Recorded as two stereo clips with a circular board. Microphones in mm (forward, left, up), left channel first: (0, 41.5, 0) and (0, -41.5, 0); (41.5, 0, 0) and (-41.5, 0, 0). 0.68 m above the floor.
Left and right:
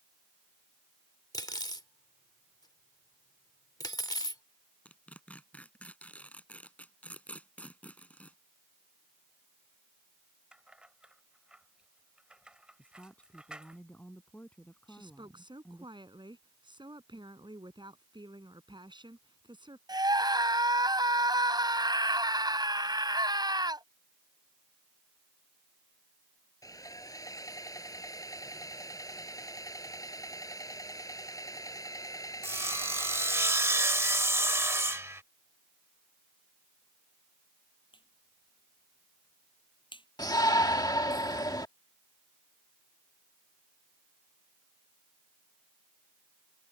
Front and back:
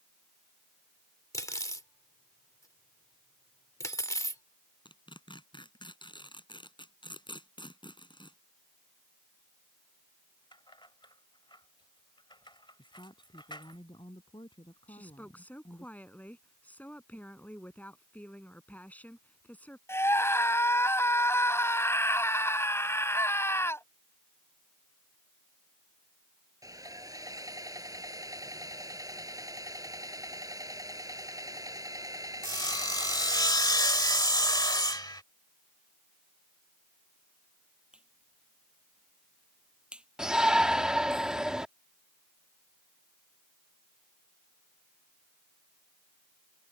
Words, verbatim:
Scotch people wanted to own the portrait of Carlyle. She spoke so quietly, so apparently without feeling or passion, that Sir...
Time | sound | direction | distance
1.3 | cutlery clinking | 50° left | ?
4.8 | tearing paper | 15° left | ?
10.5 | keys jangling | 10° right | ?
12.8 | a woman speaking | 15° left | ?
14.9 | a woman speaking | 70° right | ?
19.9 | a scream | 55° right | ?
26.6 | sawing | 135° left | ?
32.4 | sawing | 35° right | ?
37.9 | a clap | 105° left | ?
40.2 | a shout | 100° left | ?